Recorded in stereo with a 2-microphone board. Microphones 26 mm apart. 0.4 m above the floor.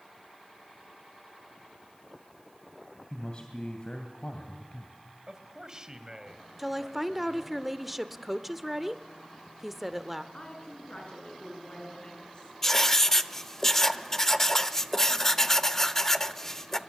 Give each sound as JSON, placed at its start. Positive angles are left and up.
{"t": 3.1, "sound": "a man speaking", "side_deg": 40, "distance_m": 2.5}
{"t": 5.3, "sound": "a man speaking", "side_deg": -25, "distance_m": 2.0}
{"t": 6.6, "sound": "a woman speaking", "side_deg": -10, "distance_m": 0.9}
{"t": 10.3, "sound": "a woman speaking", "side_deg": 40, "distance_m": 6.0}
{"t": 12.6, "sound": "writing", "side_deg": 15, "distance_m": 0.7}